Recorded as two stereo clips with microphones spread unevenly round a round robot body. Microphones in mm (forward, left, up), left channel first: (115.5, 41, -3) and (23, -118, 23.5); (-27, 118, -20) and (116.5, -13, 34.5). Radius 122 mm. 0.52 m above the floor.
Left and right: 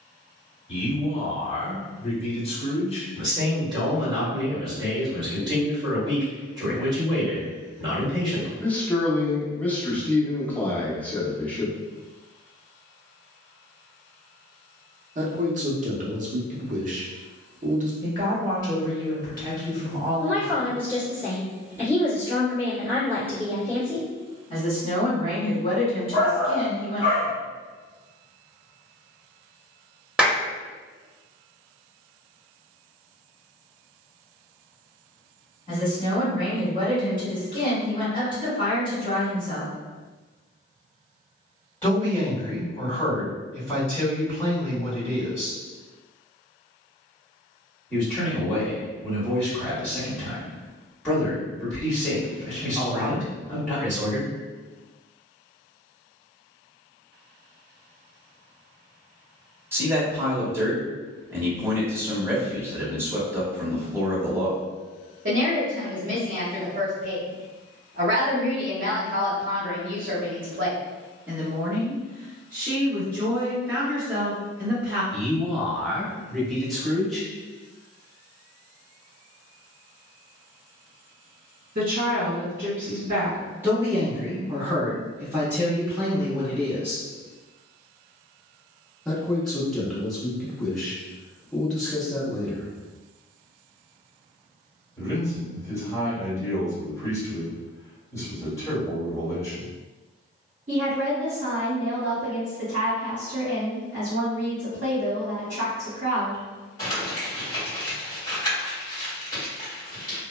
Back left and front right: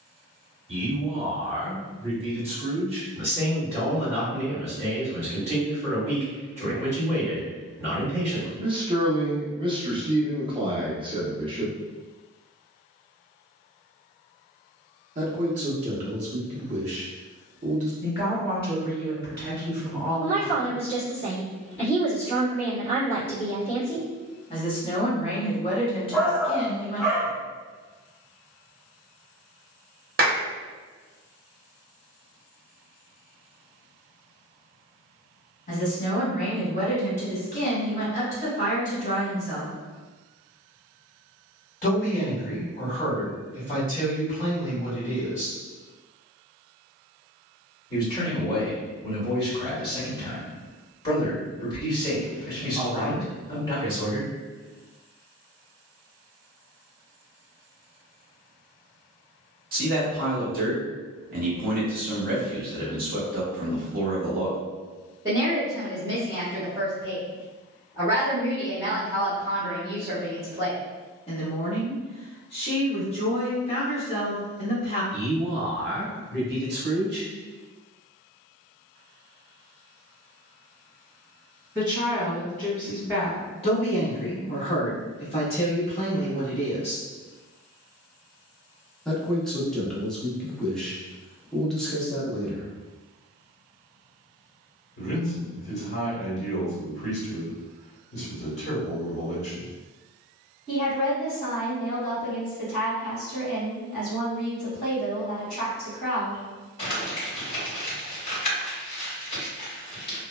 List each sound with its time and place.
0.7 s a man speaking: 25° left, 1.2 m
3.1 s a man speaking: 175° left, 1.5 m
8.6 s a man speaking: 25° left, 0.7 m
15.2 s a man speaking: 100° right, 0.7 m
18.0 s a woman speaking: 25° left, 1.5 m
20.2 s a woman speaking: 155° left, 1.3 m
24.5 s a woman speaking: 100° left, 1.2 m
26.1 s a shout: 70° left, 1.2 m
30.2 s a clap: 25° right, 0.9 m
35.7 s a woman speaking: 120° left, 1.4 m
41.8 s a man speaking: 125° left, 1.7 m
47.9 s a man speaking: 130° left, 1.5 m
52.8 s a man speaking: 115° right, 1.1 m
59.7 s a man speaking: 40° right, 1.0 m
65.2 s a woman speaking: 135° right, 1.0 m
71.3 s a woman speaking: 155° left, 1.1 m
75.1 s a man speaking: 20° right, 0.9 m
81.8 s a woman speaking: 165° right, 1.7 m
83.6 s a man speaking: 155° left, 0.9 m
89.0 s a man speaking: 120° left, 0.7 m
95.0 s a man speaking: 130° left, 1.4 m
100.7 s a woman speaking: 150° right, 1.4 m
106.8 s crumpling: 120° left, 1.4 m